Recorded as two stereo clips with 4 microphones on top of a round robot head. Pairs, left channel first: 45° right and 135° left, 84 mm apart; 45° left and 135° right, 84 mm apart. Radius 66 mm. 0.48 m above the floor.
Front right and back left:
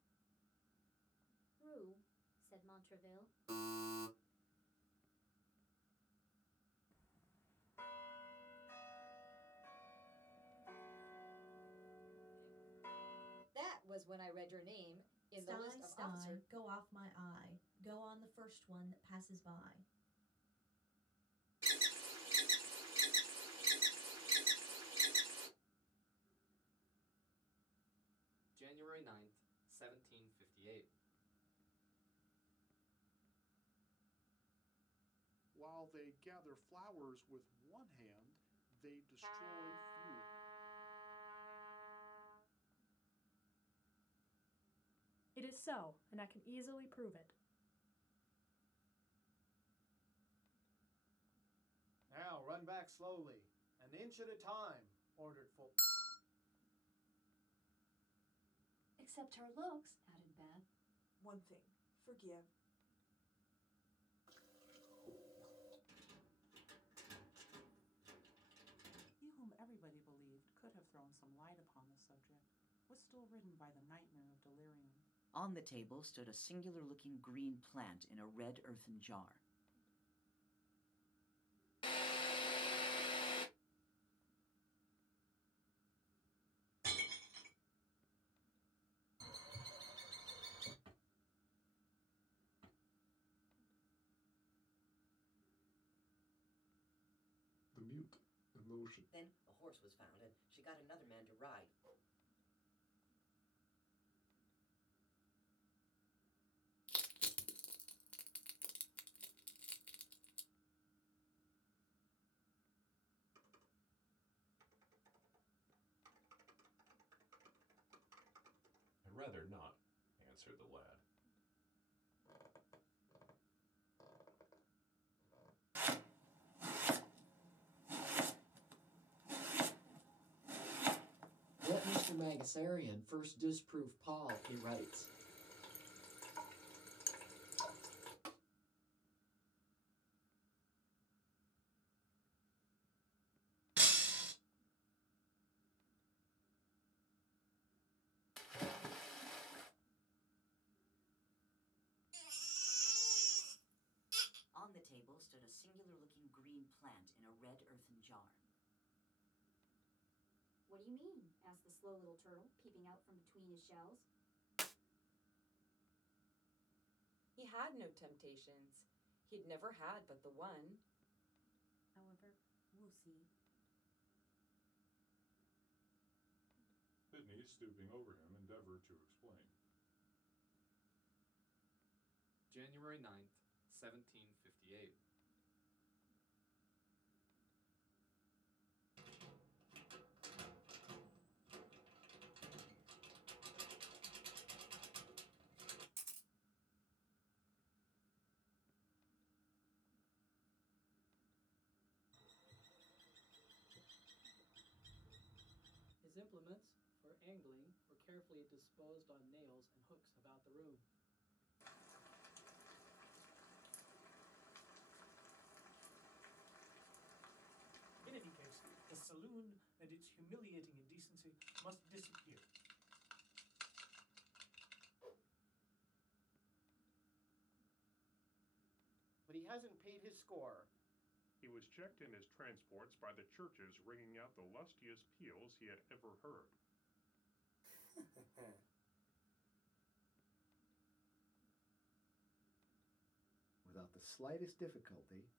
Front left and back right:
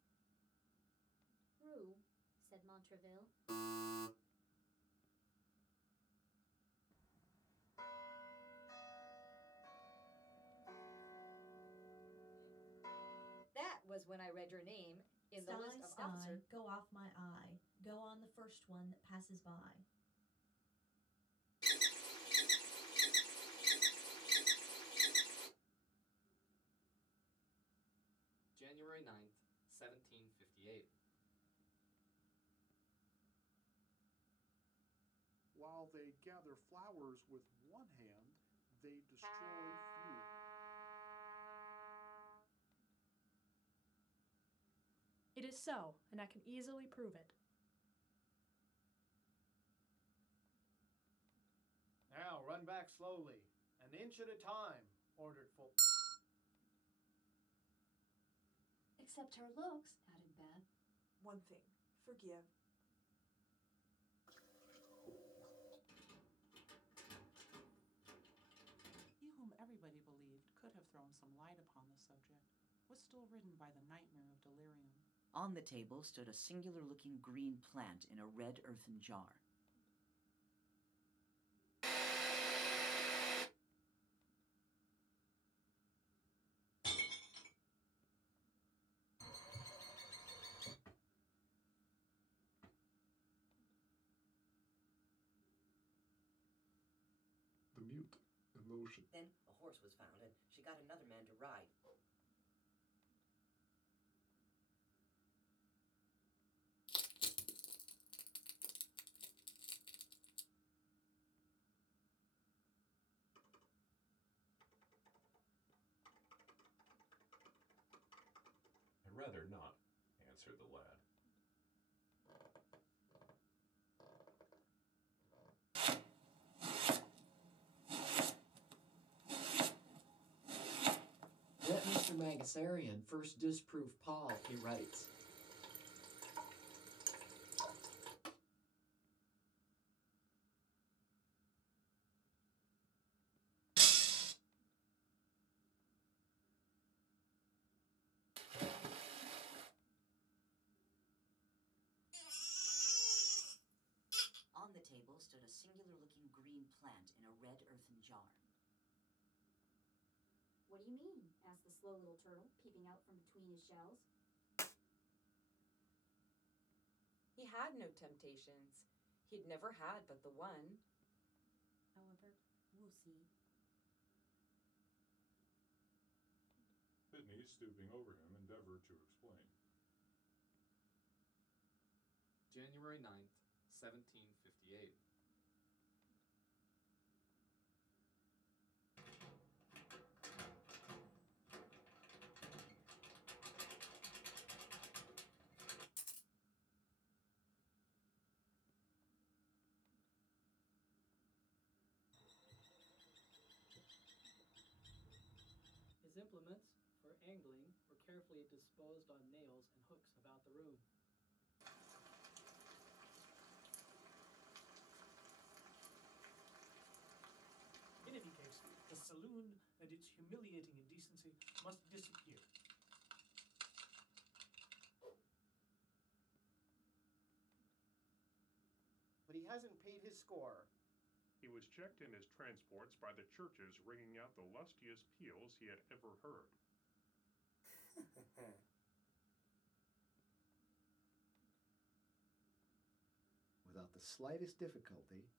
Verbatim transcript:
True, said Montraville. That was when I read your name in the list of Stein, officers. Go off my eye. Go on the first one that passes by. January ninth, seventeen fifty-eight. While they gather flowers with one hand, they destroy you. It is so, and I can easily prove it. Now run back slowly, an inch at a time, ordered Full. Except her looks, added Beth. One thing, forgive. He whom everybody believed could have thrown some light upon the subject was still ridden by the nightmare of delirium. On the table stood a singular-looking green plant in a red earthen jar. The mute emotion. Then a horse was found, and she got another man to ride. I'd rather not, answered the lad. Let Mister Mangasarian first disprove Paul, he writes. On the table stood a singular-looking green plant in a red earthen jar. What do you mean? Asked the slow little turtle, peeping out from between his shells. He had no temptations. He'd never had but the one. However, we'll see. Pitney, stooping over him, endeavored to explain. January ninth, seventeen fifty-eight. His implements for angling were carefully disposed on nails and hooks about the room. In any case, the saloon and its humiliating indecency must disappear. But he hasn't paid his score. He was checked in his transports by the churches ringing out the lustiest peals he had ever heard. Without the slightest difficulty,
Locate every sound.
1.6 s a woman speaking: 110° right, 1.3 m
3.5 s a buzzer: 85° left, 3 m
6.9 s a bell: 10° left, 0.6 m
13.6 s a woman speaking: 115° left, 1.3 m
15.4 s a woman speaking: 85° left, 3.5 m
21.6 s an alarm: 80° left, 3.5 m
28.6 s a man speaking: 75° left, 3.5 m
35.5 s a man speaking: 140° right, 0.8 m
39.2 s a trumpet: 170° left, 0.6 m
45.4 s a woman speaking: 40° right, 0.7 m
52.1 s a man speaking: 160° left, 1.0 m
55.8 s a bell: 120° right, 0.6 m
59.0 s a woman speaking: 75° left, 3 m
61.2 s a woman speaking: 40° right, 1.3 m
64.3 s chewing: 90° left, 3 m
65.9 s a rattle: 80° left, 3.5 m
69.2 s a woman speaking: 50° right, 0.9 m
75.3 s a man speaking: 90° right, 0.7 m
81.8 s a drill: 45° right, 1.3 m
86.8 s breaking glass: 75° left, 2.5 m
89.2 s a bird: 95° left, 2 m
90.8 s a drawer: 105° left, 2.5 m
97.7 s a man speaking: 40° right, 1.4 m
99.1 s a man speaking: 65° right, 1.9 m
101.8 s a whoosh: 80° left, 2.5 m
106.9 s crushing: 30° left, 0.8 m
113.3 s typing on a keyboard: 80° left, 3.5 m
119.0 s a man speaking: 100° left, 3.5 m
122.2 s a squeak: 5° left, 0.9 m
125.8 s chopping: 155° right, 0.8 m
131.6 s a woman speaking: 95° left, 2 m
134.3 s a running tap: 115° right, 1.6 m
138.2 s tapping: 70° left, 2.5 m
143.8 s breaking glass: 150° right, 0.9 m
148.4 s a splash: 135° right, 0.7 m
152.1 s a baby crying: 95° left, 1.6 m
154.5 s a man speaking: 115° right, 1.7 m
160.7 s a woman speaking: 75° left, 2 m
164.6 s a clap: 45° left, 0.5 m
167.4 s a woman speaking: 95° left, 1.8 m
171.9 s a woman speaking: 110° right, 1.7 m
177.1 s a man speaking: 100° left, 2 m
182.5 s a man speaking: 70° left, 1.6 m
189.0 s a rattle: 115° left, 1.2 m
196.0 s a camera shutter: 70° left, 2 m
202.1 s a bird: 75° left, 2.5 m
206.0 s a man speaking: 105° left, 2.5 m
211.6 s frying: 95° right, 1.2 m
218.1 s a man speaking: 75° left, 2.5 m
221.4 s keys jangling: 130° right, 1.1 m
225.0 s a whoosh: 30° left, 1.1 m
229.3 s a man speaking: 165° right, 0.9 m
231.4 s a man speaking: 10° right, 0.7 m
237.6 s laughter: 100° left, 1.6 m
243.7 s a man speaking: 30° right, 0.8 m